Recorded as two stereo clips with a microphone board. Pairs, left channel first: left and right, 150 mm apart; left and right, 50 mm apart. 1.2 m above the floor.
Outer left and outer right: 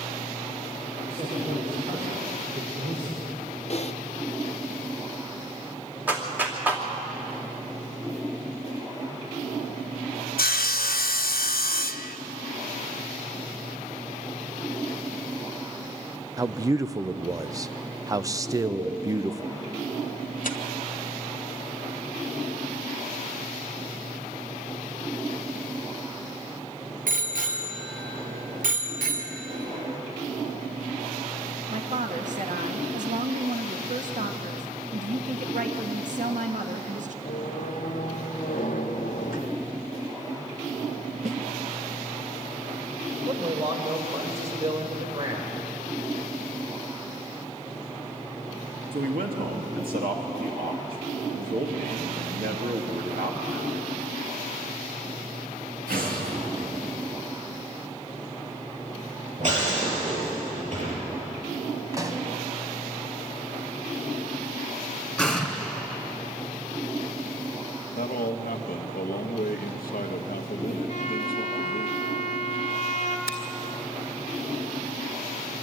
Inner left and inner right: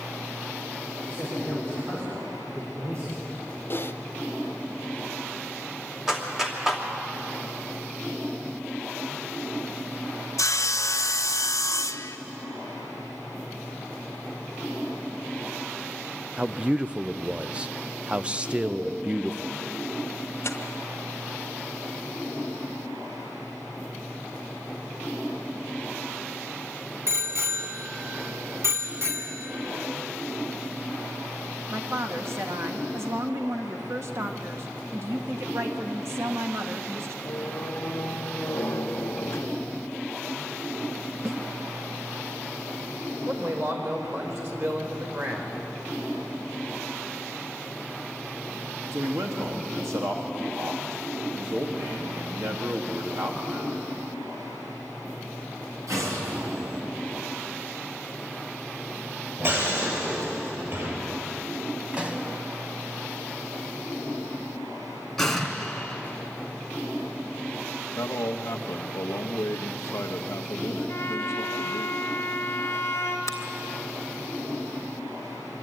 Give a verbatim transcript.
How beautiful it was. How still beautiful. My father, said I, has long been one of your first doctors, and do you think it right for me to sell my mother to Mister Woodley Longbill plunged his bill into the ground. So he went home and set off with the ox. His old man never a word about him. That all happened a long way inside of half a minute.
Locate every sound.
1.1 s a man speaking: 40° right (ahead or behind), 4 m; by 3.6 s 70° right (ahead or behind), 4.5 m
3.7 s typing on a keyboard: 45° left (ahead or behind), 0.6 m
6.1 s a clap: 10° right (ahead or behind), 2.5 m
10.4 s sawing: 85° left, 0.6 m
16.4 s a man speaking: 20° right (ahead or behind), 0.6 m
18.8 s a cowbell: 50° right (ahead or behind), 4 m
20.4 s tearing paper: 65° left (ahead or behind), 1.6 m
27.1 s a bicycle bell: 60° right (ahead or behind), 2.5 m
31.7 s a woman speaking: 55° right (ahead or behind), 1.6 m
37.2 s a squeak: 65° left (ahead or behind), 1.2 m
41.2 s a snare drum: 55° right (ahead or behind), 3 m
43.3 s a man speaking: 50° right (ahead or behind), 4.5 m
48.9 s a man speaking: 75° right (ahead or behind), 1.7 m
55.9 s an explosion: 80° right, 4 m
59.4 s breaking glass: 55° right (ahead or behind), 7.5 m
61.9 s a pop: 25° right (ahead or behind), 1.9 m
65.2 s an explosion: 5° left (ahead or behind), 3 m
68.0 s a man speaking: 75° left (ahead or behind), 1.3 m
70.9 s a violin: 50° left (ahead or behind), 1.8 m
73.3 s a finger snap: 80° left, 1.8 m